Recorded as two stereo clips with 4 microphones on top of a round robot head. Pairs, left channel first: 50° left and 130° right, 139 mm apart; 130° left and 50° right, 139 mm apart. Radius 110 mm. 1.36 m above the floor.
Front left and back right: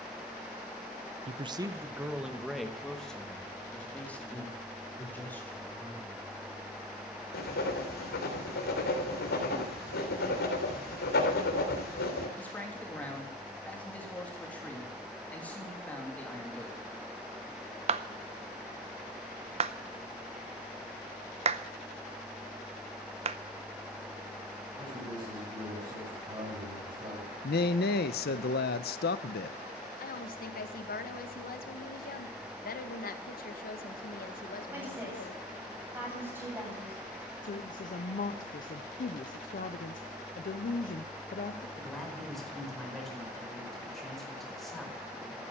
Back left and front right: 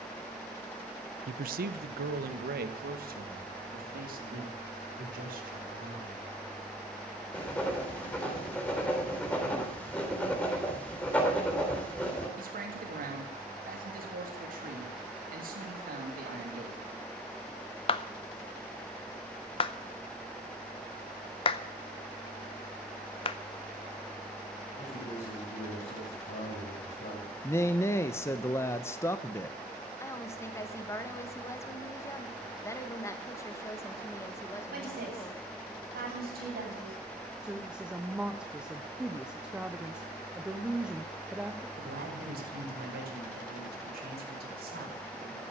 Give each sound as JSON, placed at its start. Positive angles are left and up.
{"t": 1.3, "sound": "a man speaking", "azimuth_deg": -85, "distance_m": 0.6}
{"t": 7.3, "sound": "writing", "azimuth_deg": 50, "distance_m": 3.5}
{"t": 12.4, "sound": "a man speaking", "azimuth_deg": -30, "distance_m": 3.0}
{"t": 17.9, "sound": "a clap", "azimuth_deg": -175, "distance_m": 0.6}
{"t": 24.8, "sound": "a man speaking", "azimuth_deg": 170, "distance_m": 7.5}
{"t": 27.4, "sound": "a man speaking", "azimuth_deg": 60, "distance_m": 0.7}
{"t": 30.0, "sound": "a woman speaking", "azimuth_deg": 60, "distance_m": 2.0}
{"t": 34.7, "sound": "a woman speaking", "azimuth_deg": -55, "distance_m": 8.5}
{"t": 37.4, "sound": "a woman speaking", "azimuth_deg": 35, "distance_m": 1.0}
{"t": 41.8, "sound": "a man speaking", "azimuth_deg": -40, "distance_m": 5.0}